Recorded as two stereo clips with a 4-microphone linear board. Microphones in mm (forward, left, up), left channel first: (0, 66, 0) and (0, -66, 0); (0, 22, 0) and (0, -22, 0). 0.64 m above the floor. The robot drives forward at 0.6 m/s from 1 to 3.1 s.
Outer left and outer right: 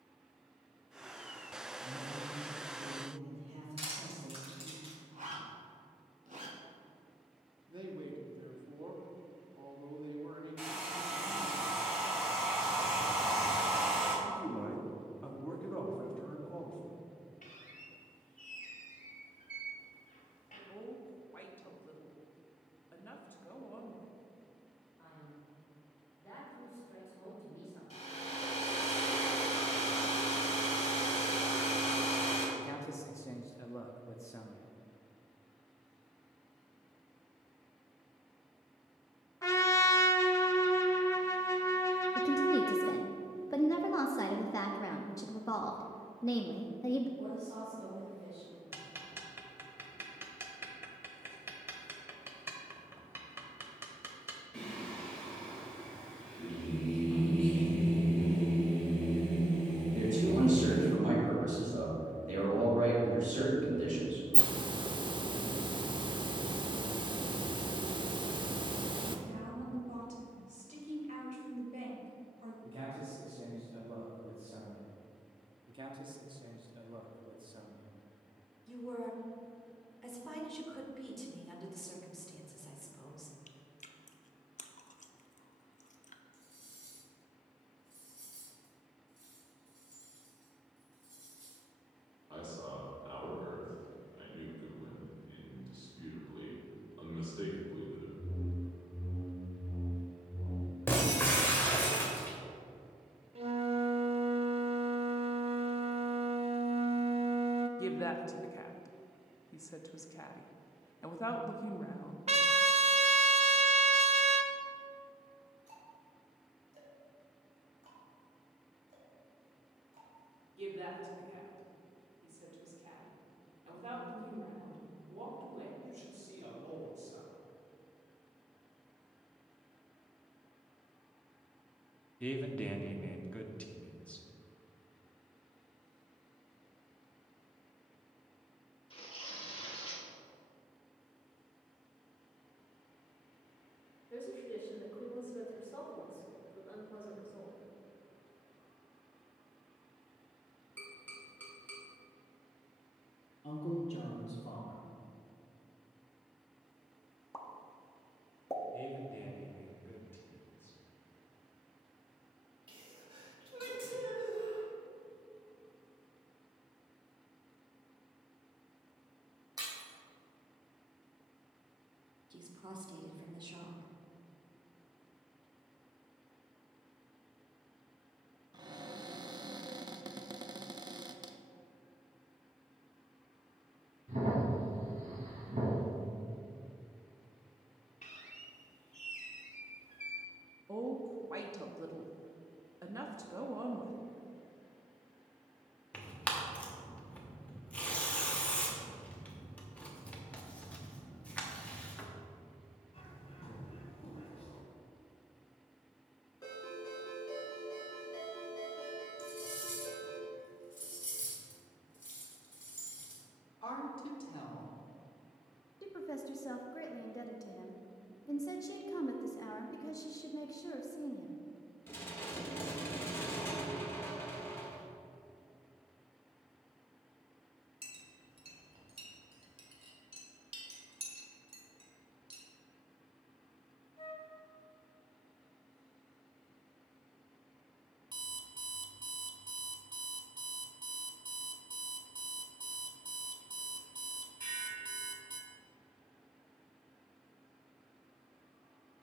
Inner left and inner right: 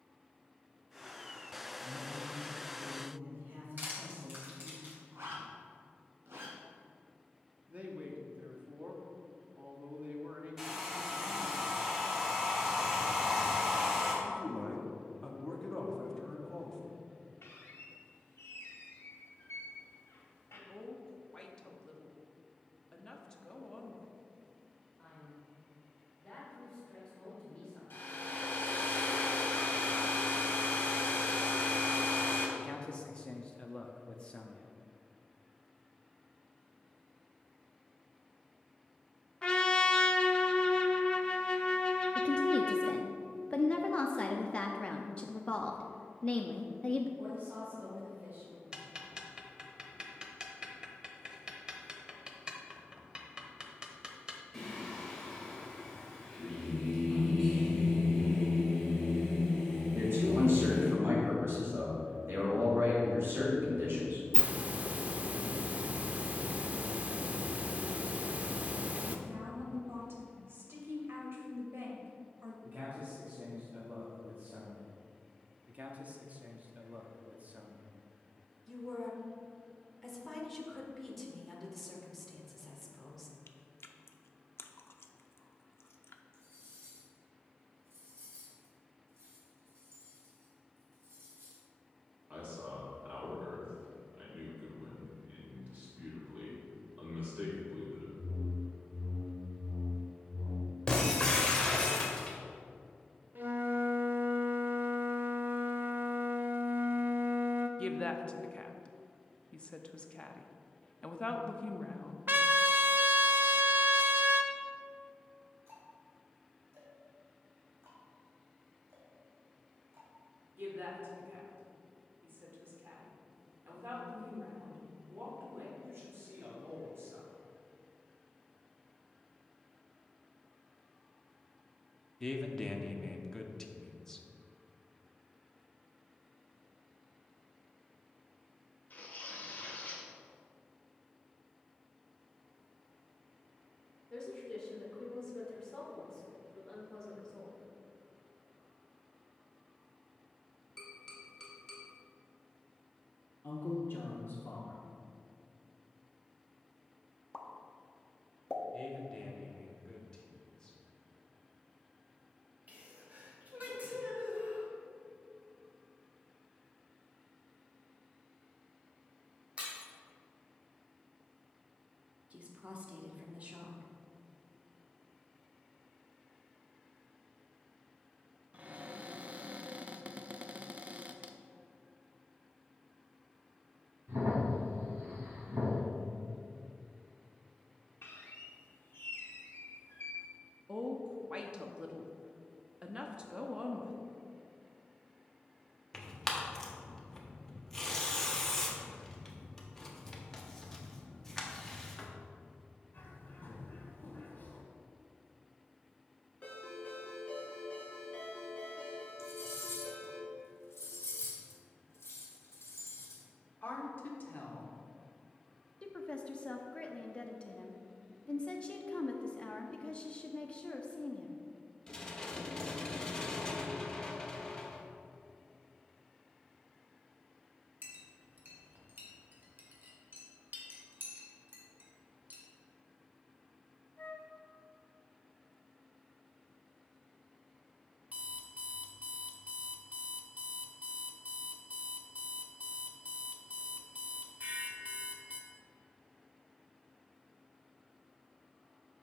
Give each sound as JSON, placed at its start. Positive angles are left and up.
{"t": 1.8, "sound": "a man speaking", "side_deg": -45, "distance_m": 3.0}
{"t": 3.8, "sound": "crushing", "side_deg": -50, "distance_m": 3.5}
{"t": 5.1, "sound": "a zipper", "side_deg": -75, "distance_m": 2.0}
{"t": 7.7, "sound": "a man speaking", "side_deg": -35, "distance_m": 1.2}
{"t": 10.6, "sound": "a hair dryer", "side_deg": -10, "distance_m": 3.0}
{"t": 14.2, "sound": "a man speaking", "side_deg": 10, "distance_m": 1.4}
{"t": 17.4, "sound": "a squeak", "side_deg": 80, "distance_m": 1.7}
{"t": 20.7, "sound": "a woman speaking", "side_deg": 15, "distance_m": 1.0}
{"t": 25.0, "sound": "a man speaking", "side_deg": 20, "distance_m": 2.5}
{"t": 27.9, "sound": "a hair dryer", "side_deg": 55, "distance_m": 1.7}
{"t": 32.6, "sound": "a man speaking", "side_deg": 20, "distance_m": 0.6}
{"t": 39.4, "sound": "a trumpet", "side_deg": 25, "distance_m": 0.8}
{"t": 42.1, "sound": "a woman speaking", "side_deg": 25, "distance_m": 0.5}
{"t": 47.2, "sound": "a woman speaking", "side_deg": -50, "distance_m": 1.9}
{"t": 48.7, "sound": "ticking", "side_deg": -20, "distance_m": 1.1}
{"t": 54.5, "sound": "singing", "side_deg": 5, "distance_m": 2.5}
{"t": 59.9, "sound": "a man speaking", "side_deg": -75, "distance_m": 3.5}
{"t": 64.3, "sound": "a hiss", "side_deg": -35, "distance_m": 0.6}
{"t": 69.3, "sound": "a woman speaking", "side_deg": -65, "distance_m": 2.5}
{"t": 72.6, "sound": "a man speaking", "side_deg": -45, "distance_m": 1.7}
{"t": 75.7, "sound": "a man speaking", "side_deg": -35, "distance_m": 1.1}
{"t": 78.7, "sound": "a woman speaking", "side_deg": 5, "distance_m": 1.8}
{"t": 83.5, "sound": "chewing", "side_deg": 70, "distance_m": 0.6}
{"t": 86.3, "sound": "cutlery clinking", "side_deg": -80, "distance_m": 2.5}
{"t": 92.3, "sound": "a man speaking", "side_deg": -40, "distance_m": 3.0}
{"t": 98.2, "sound": "a whoosh", "side_deg": 55, "distance_m": 1.4}
{"t": 100.9, "sound": "breaking glass", "side_deg": 15, "distance_m": 1.6}
{"t": 103.3, "sound": "a flute", "side_deg": -50, "distance_m": 0.5}
{"t": 107.8, "sound": "a woman speaking", "side_deg": 25, "distance_m": 0.6}
{"t": 112.3, "sound": "a trumpet", "side_deg": -55, "distance_m": 0.5}
{"t": 115.7, "sound": "ticking", "side_deg": -70, "distance_m": 2.5}
{"t": 120.6, "sound": "a woman speaking", "side_deg": -55, "distance_m": 2.0}
{"t": 125.8, "sound": "a man speaking", "side_deg": -65, "distance_m": 3.0}
{"t": 132.2, "sound": "a man speaking", "side_deg": 10, "distance_m": 0.9}
{"t": 138.9, "sound": "tearing paper", "side_deg": 45, "distance_m": 1.6}
{"t": 144.1, "sound": "a woman speaking", "side_deg": 15, "distance_m": 2.0}
{"t": 150.8, "sound": "tapping", "side_deg": 15, "distance_m": 2.5}
{"t": 153.4, "sound": "a man speaking", "side_deg": 55, "distance_m": 1.2}
{"t": 157.3, "sound": "a pop", "side_deg": 20, "distance_m": 1.0}
{"t": 158.7, "sound": "a man speaking", "side_deg": 15, "distance_m": 1.6}
{"t": 162.7, "sound": "a sneeze", "side_deg": -40, "distance_m": 2.5}
{"t": 169.6, "sound": "breaking glass", "side_deg": -30, "distance_m": 3.5}
{"t": 172.3, "sound": "a woman speaking", "side_deg": -35, "distance_m": 1.3}
{"t": 178.5, "sound": "a cupboard door", "side_deg": -35, "distance_m": 0.5}
{"t": 184.1, "sound": "a crack", "side_deg": -80, "distance_m": 3.0}
{"t": 188.0, "sound": "a squeak", "side_deg": 70, "distance_m": 1.2}
{"t": 190.7, "sound": "a woman speaking", "side_deg": -25, "distance_m": 0.7}
{"t": 195.9, "sound": "tearing paper", "side_deg": 10, "distance_m": 1.2}
{"t": 202.9, "sound": "a bird", "side_deg": 50, "distance_m": 1.5}
{"t": 206.4, "sound": "a ringtone", "side_deg": 30, "distance_m": 3.0}
{"t": 209.2, "sound": "cutlery clinking", "side_deg": 80, "distance_m": 1.8}
{"t": 213.6, "sound": "a woman speaking", "side_deg": 40, "distance_m": 1.5}
{"t": 215.8, "sound": "a woman speaking", "side_deg": 25, "distance_m": 0.8}
{"t": 221.9, "sound": "dishes clattering", "side_deg": 15, "distance_m": 1.2}
{"t": 227.8, "sound": "a clink", "side_deg": -45, "distance_m": 1.6}
{"t": 234.0, "sound": "a flute", "side_deg": 45, "distance_m": 0.8}
{"t": 238.1, "sound": "an alarm clock", "side_deg": -30, "distance_m": 0.8}
{"t": 244.4, "sound": "a bell", "side_deg": -80, "distance_m": 3.5}